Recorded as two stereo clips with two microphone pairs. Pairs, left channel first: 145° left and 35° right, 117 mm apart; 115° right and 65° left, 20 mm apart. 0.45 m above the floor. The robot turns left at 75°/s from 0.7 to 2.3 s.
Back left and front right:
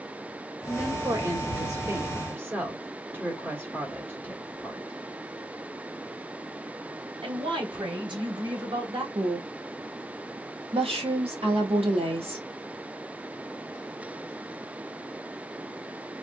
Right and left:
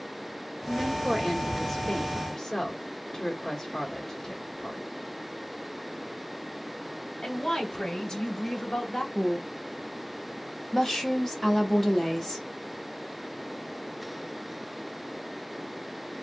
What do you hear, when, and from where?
0.7 s a woman speaking: 35° left, 1.4 m; by 4.9 s 85° right, 1.4 m
7.2 s a woman speaking: 65° right, 1.7 m
9.2 s a woman speaking: 40° right, 1.7 m